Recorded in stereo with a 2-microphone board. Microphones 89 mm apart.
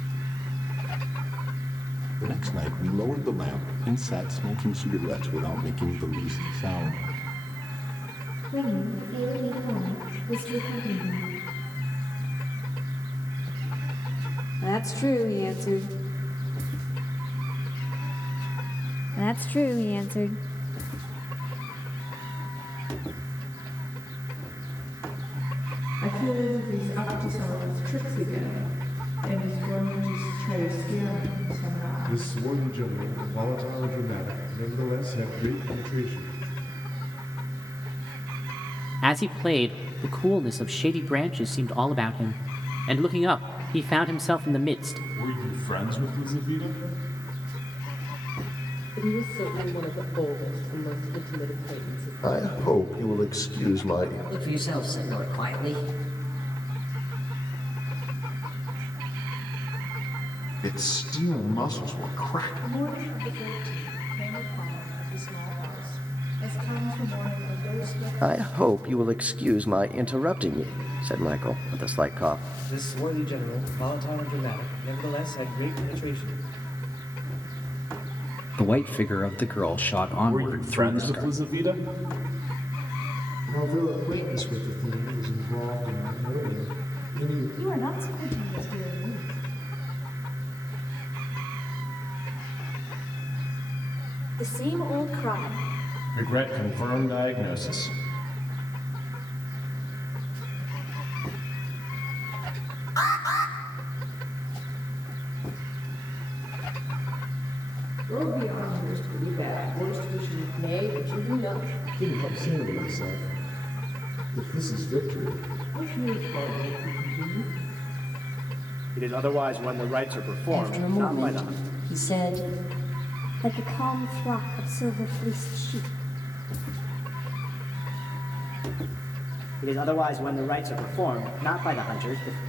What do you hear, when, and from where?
2.2 s a man speaking: 10° right (ahead or behind), 2.5 m; by 7.0 s 5° left (ahead or behind), 2 m
8.5 s a woman speaking: 80° left, 6.5 m
14.6 s a woman speaking: 35° left (ahead or behind), 1.7 m
19.2 s a woman speaking: 20° left (ahead or behind), 0.6 m
26.0 s a woman speaking: 30° left (ahead or behind), 8.5 m
32.1 s a man speaking: 80° left, 7.5 m
39.0 s a man speaking: centre (ahead or behind), 0.6 m
45.2 s a man speaking: 65° left (ahead or behind), 3.5 m
49.0 s a woman speaking: 60° left (ahead or behind), 1.9 m
52.2 s a man speaking: 40° left (ahead or behind), 1.8 m
54.3 s a man speaking: 60° left (ahead or behind), 4.5 m
60.6 s a man speaking: 45° left (ahead or behind), 3.5 m
62.6 s a woman speaking: 80° left, 7 m
68.2 s a man speaking: 15° right (ahead or behind), 0.6 m
72.7 s a man speaking: 55° left (ahead or behind), 2.5 m
78.6 s a man speaking: 20° left (ahead or behind), 0.9 m
80.3 s a man speaking: 40° right (ahead or behind), 1.8 m
83.5 s a man speaking: 45° left (ahead or behind), 6 m
87.6 s a woman speaking: 25° left (ahead or behind), 4 m
94.4 s a woman speaking: 35° left (ahead or behind), 2.5 m
96.2 s a man speaking: 50° left (ahead or behind), 3.5 m
103.0 s an alarm: 40° left (ahead or behind), 3.5 m
108.1 s a woman speaking: 85° left, 9 m
110.5 s a woman speaking: 50° left (ahead or behind), 4 m
111.8 s a man speaking: 65° left (ahead or behind), 7 m
115.8 s a man speaking: 70° left (ahead or behind), 5 m
119.0 s a man speaking: 15° right (ahead or behind), 1.3 m
120.5 s a woman speaking: 40° left (ahead or behind), 3.5 m
123.4 s a woman speaking: 35° left (ahead or behind), 1.2 m
129.6 s a man speaking: 35° left (ahead or behind), 1.7 m